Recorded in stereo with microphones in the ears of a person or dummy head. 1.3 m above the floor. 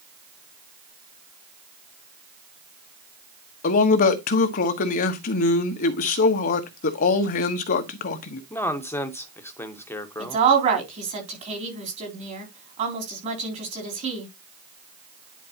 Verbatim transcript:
Along about two o'clock in the afternoon, it was so hot that all hands got to talking. "Nonsense," exclaimed the Scarecrow. "It's all right," he said to Katy, who stood near, almost as much interested as he.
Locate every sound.
3.6 s a man speaking: 50° left (ahead or behind), 1.2 m
8.5 s a man speaking: 15° left (ahead or behind), 1.3 m
10.2 s a woman speaking: 40° right (ahead or behind), 3.5 m